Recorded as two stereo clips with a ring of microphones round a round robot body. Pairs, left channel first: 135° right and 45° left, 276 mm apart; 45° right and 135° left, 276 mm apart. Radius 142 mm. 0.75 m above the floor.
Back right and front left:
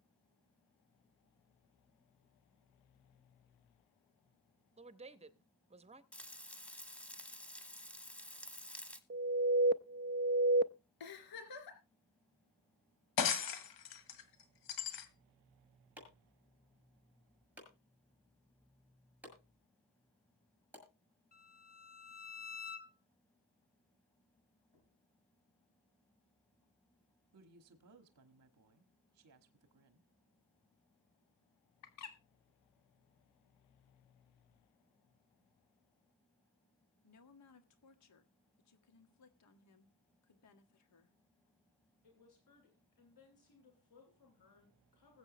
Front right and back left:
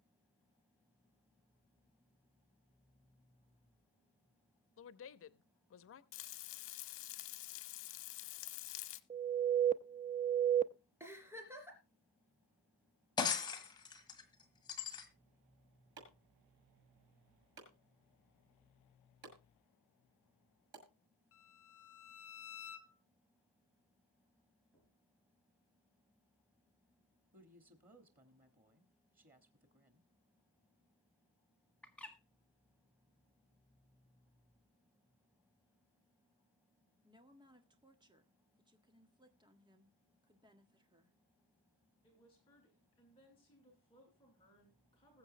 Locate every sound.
4.8 s a woman speaking: 20° right, 0.7 m
6.1 s frying: 50° right, 0.7 m
9.1 s an alarm: 80° left, 0.6 m
11.0 s a giggle: 145° right, 3 m
13.2 s breaking glass: 120° right, 1.8 m
16.0 s chopping: 130° left, 6.5 m
21.3 s a violin: 80° right, 1.2 m
24.7 s a thud: 130° right, 6 m
27.3 s a woman speaking: 75° left, 1.3 m
31.8 s a bird: 130° right, 1.7 m
37.0 s a woman speaking: 150° right, 1.6 m
42.0 s a woman speaking: 115° right, 10 m